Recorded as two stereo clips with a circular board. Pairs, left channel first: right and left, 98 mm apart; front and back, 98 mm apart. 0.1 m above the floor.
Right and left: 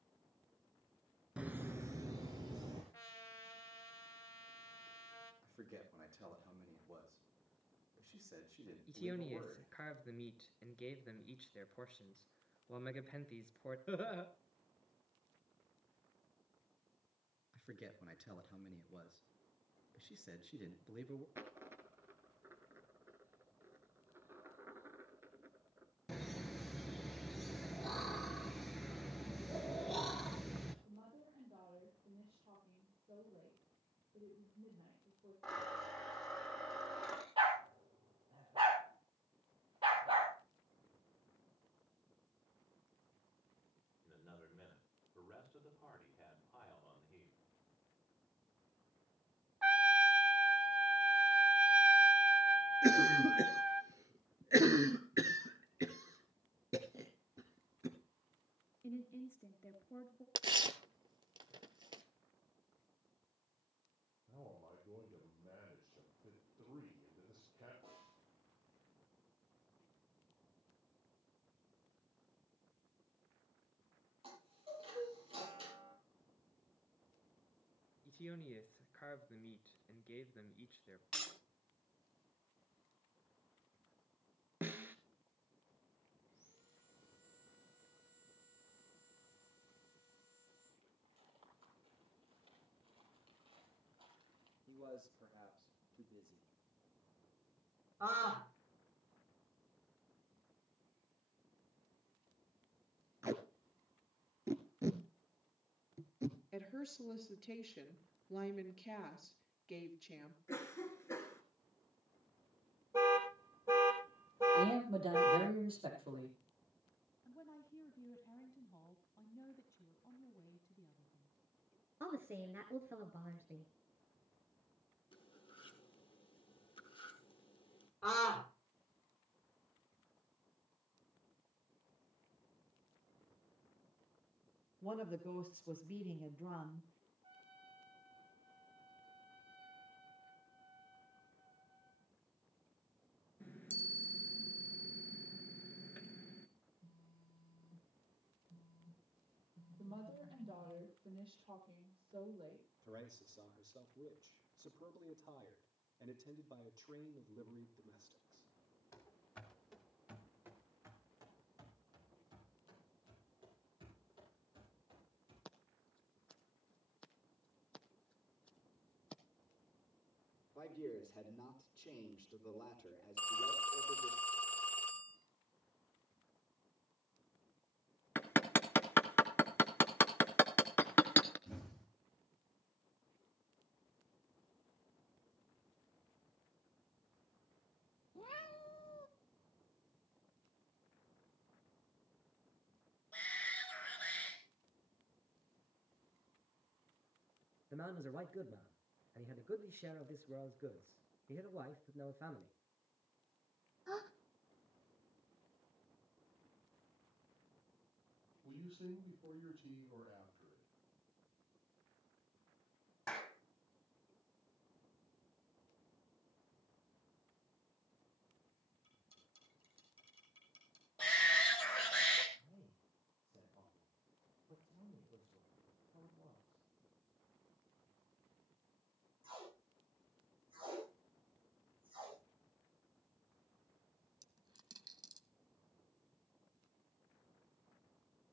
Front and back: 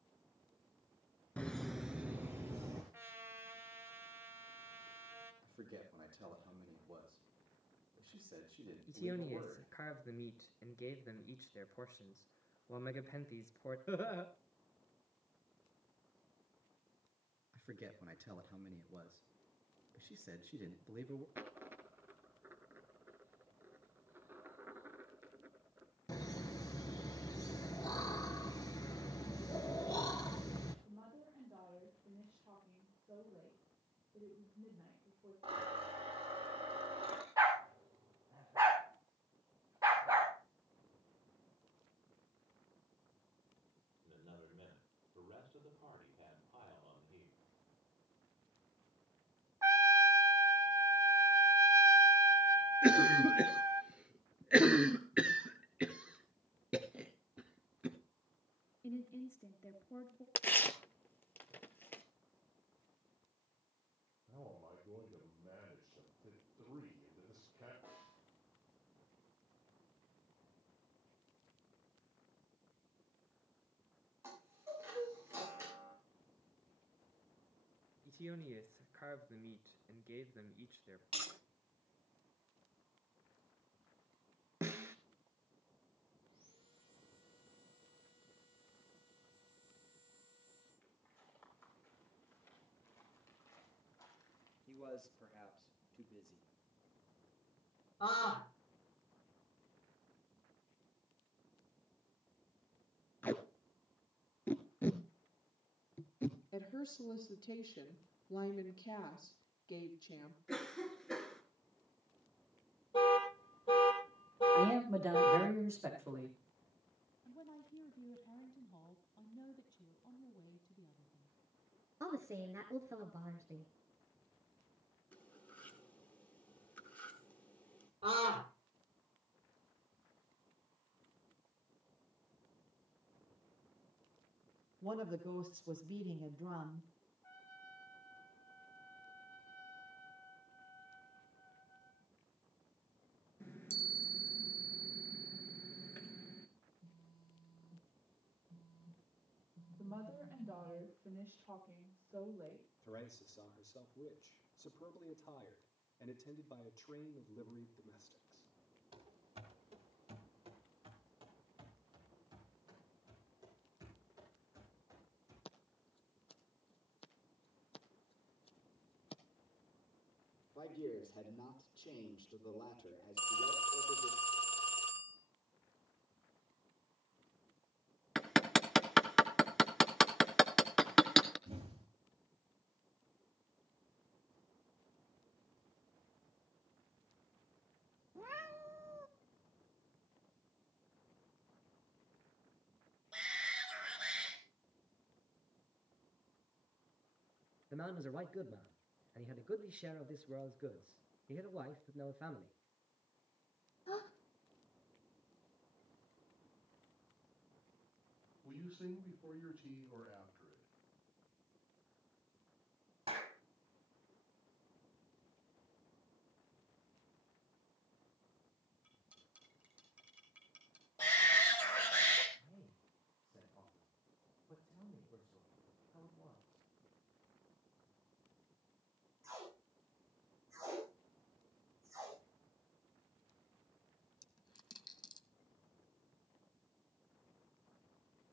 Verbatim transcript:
I forget when I tell it how many it was. But she said she didn't believe a word. Eteoneus carved the meat and gave them each their portions, while Megapenthes poured... I forget when I tell it how many it was. But she said she didn't believe a word. So late that it was midnight before. In another minute, the rest of the party had piled on heat. In an instant, there poured forth. How am I going to manage to fit three into this cat? Eteoneus carved the meat and gave them each their... He was, perhaps, too busy. Ah! At her solicitation, Lyman Cass gave Champ. I am, Madame, very respectfully. And when I hear of you at Harrington Hall, I know that you are on your way to the other thing. All the same, that old fellow bothers me. Ah! One of the ghosts was beating a drum. The mother and daughter finished talking so late. Theresa saw herself rich, superbly attired, and attended by a train of liveried domestics. Five years had not changed the latter as to what opposition. The man was a right good man, and he had a goodly share of this world's goods. He had a wife, but no family. Will you sing before your tea or after it? Hey, said Poppy. But tell me, Ursula, how it was.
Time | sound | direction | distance
1.4 | laughter | 40° left | 1.1 m
2.9 | a trumpet | 130° right | 1.8 m
5.4 | a man speaking | 150° left | 4.5 m
8.9 | a man speaking | 15° right | 1.2 m
13.9 | laughter | 30° right | 1.2 m
17.5 | a man speaking | 165° left | 1.2 m
21.4 | a dropped coin | 135° left | 0.8 m
26.1 | laughter | straight ahead | 1.4 m
30.9 | a woman speaking | 125° left | 7 m
35.4 | a blender | 175° right | 4.5 m
37.4 | a dog barking | 125° left | 3 m
44.0 | a man speaking | 170° left | 8.5 m
49.6 | a trumpet | 160° left | 0.6 m
52.8 | a cough | 110° left | 1.3 m
58.8 | a woman speaking | 40° right | 2.0 m
60.4 | tearing paper | 70° left | 0.6 m
64.3 | a man speaking | 130° left | 5 m
67.8 | a snare drum | 110° left | 6.5 m
74.2 | a chime | 115° left | 8.5 m
78.0 | a man speaking | 145° right | 1.2 m
81.1 | breaking glass | 175° right | 8 m
84.6 | a snare drum | 140° left | 0.9 m
86.3 | sawing | 155° left | 9 m
90.8 | footsteps | 75° left | 9 m
94.7 | a man speaking | 85° left | 2.5 m
98.0 | a scream | 30° left | 3.5 m
103.2 | tape being pulled | 60° left | 1.1 m
106.5 | a woman speaking | 5° left | 2.5 m
110.5 | a cough | 80° right | 1.5 m
112.9 | an alarm | 30° left | 3.5 m
114.5 | a man speaking | 115° left | 5 m
117.2 | a woman speaking | 35° right | 2.5 m
122.0 | a woman speaking | 140° left | 1.5 m
125.1 | cutlery clinking | 70° right | 1.3 m
128.0 | a scream | 175° right | 5 m
134.8 | a woman speaking | 160° left | 1.9 m
137.2 | a trumpet | 65° left | 5.5 m
143.4 | a chime | 40° right | 1.1 m
146.6 | a phone buzzing | 145° left | 8.5 m
149.8 | a woman speaking | 115° left | 5 m
152.8 | a man speaking | 50° left | 3 m
158.9 | running footsteps | 150° right | 2 m
165.4 | scissors | 10° right | 0.9 m
170.6 | a man speaking | 15° right | 3 m
173.2 | a phone ringing | 15° right | 1.7 m
178.2 | hammering | 80° right | 0.6 m
181.5 | an explosion | 175° right | 3 m
188.2 | a cat meowing | 115° right | 0.7 m
193.1 | a shout | 125° right | 1.3 m
197.7 | a man speaking | 120° left | 1.3 m
203.9 | a gasp | 5° left | 1.3 m
208.4 | a man speaking | 105° left | 9 m
213.1 | a clap | 170° right | 5.5 m
218.8 | cutlery clinking | 105° left | 3.5 m
221.0 | a shout | 25° right | 1.7 m
222.4 | a man speaking | 80° left | 5.5 m
229.2 | tape being pulled | 120° left | 6.5 m
234.2 | a dropped coin | 45° left | 0.5 m